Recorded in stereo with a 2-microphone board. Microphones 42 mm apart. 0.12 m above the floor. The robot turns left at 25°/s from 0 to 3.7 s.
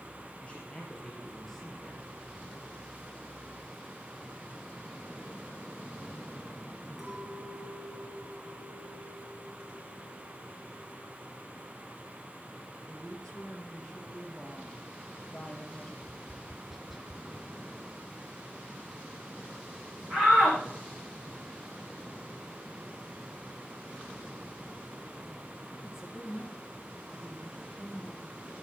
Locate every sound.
0.4 s a man speaking: 30° left, 3 m; by 2.2 s 15° right, 3 m
7.0 s a clink: 5° right (ahead or behind), 5.5 m
12.9 s a woman speaking: 10° left (ahead or behind), 2.5 m
16.0 s tapping: 5° right (ahead or behind), 1.2 m
20.1 s a shout: 25° right (ahead or behind), 10 m
25.8 s a woman speaking: centre (ahead or behind), 3.5 m